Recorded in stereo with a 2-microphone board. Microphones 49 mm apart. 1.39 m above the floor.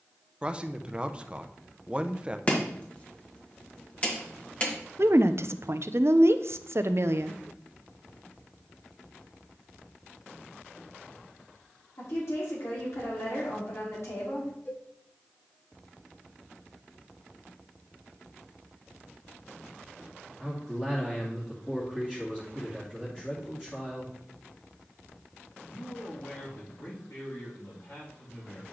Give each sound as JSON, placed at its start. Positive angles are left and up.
{"t": 0.4, "sound": "a man speaking", "side_deg": -20, "distance_m": 0.7}
{"t": 2.5, "sound": "chopping", "side_deg": 25, "distance_m": 1.8}
{"t": 5.0, "sound": "a woman speaking", "side_deg": -60, "distance_m": 0.5}
{"t": 12.0, "sound": "a woman speaking", "side_deg": 65, "distance_m": 3.0}
{"t": 14.7, "sound": "a cowbell", "side_deg": 55, "distance_m": 4.5}
{"t": 20.4, "sound": "a man speaking", "side_deg": 15, "distance_m": 2.5}
{"t": 25.7, "sound": "a man speaking", "side_deg": 65, "distance_m": 3.0}